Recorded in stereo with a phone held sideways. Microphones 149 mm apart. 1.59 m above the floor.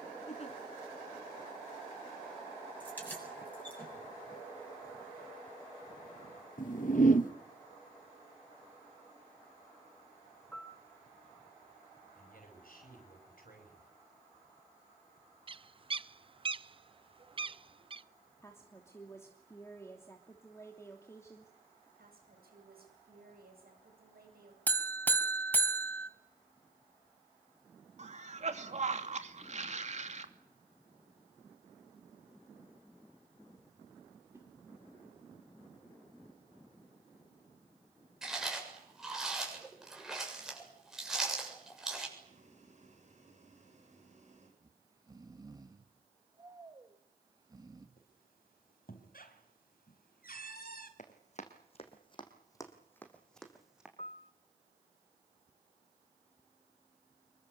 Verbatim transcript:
Passepartout was furious at the delay they occasioned. Passepartout was furious at the delay they occasioned.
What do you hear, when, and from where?
0.3 s a giggle: 45° left (ahead or behind), 4 m
2.8 s keys jangling: 10° left (ahead or behind), 8 m
6.6 s a whoosh: 60° left (ahead or behind), 1.2 m
10.5 s a piano: 5° left (ahead or behind), 2.5 m
12.2 s a man speaking: 70° left (ahead or behind), 5.5 m
15.5 s a bird: 35° right (ahead or behind), 0.6 m
18.4 s a woman speaking: 20° left (ahead or behind), 3 m
22.0 s a woman speaking: 85° right, 9 m
24.7 s a buzzer: 10° left (ahead or behind), 1.7 m
28.0 s a cough: 50° right (ahead or behind), 2.5 m
34.3 s a whoosh: 20° right (ahead or behind), 6 m
38.2 s chewing: 5° right (ahead or behind), 7 m
42.2 s boiling: 50° right (ahead or behind), 8 m
44.6 s snoring: 25° right (ahead or behind), 2 m
48.0 s a squeak: 70° left (ahead or behind), 4 m
51.0 s running footsteps: 55° left (ahead or behind), 4.5 m; by 53.9 s 5° right (ahead or behind), 4 m
54.0 s a piano: 45° left (ahead or behind), 1.3 m